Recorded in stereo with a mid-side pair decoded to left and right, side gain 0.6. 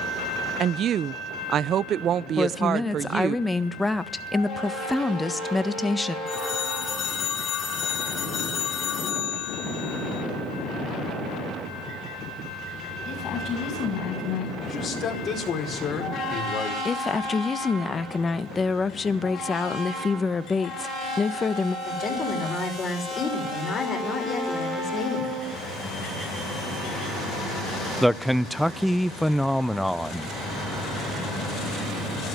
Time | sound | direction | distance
0.6 | a woman speaking | 50° right | 0.5 m
2.4 | a woman speaking | 10° left | 1.3 m
6.3 | a phone ringing | 55° left | 6 m
13.1 | a woman speaking | 55° left | 7.5 m
14.6 | a man speaking | 45° left | 4.5 m
16.9 | a woman speaking | 25° left | 1.0 m
21.9 | a woman speaking | 35° left | 5 m
28.0 | a man speaking | straight ahead | 0.5 m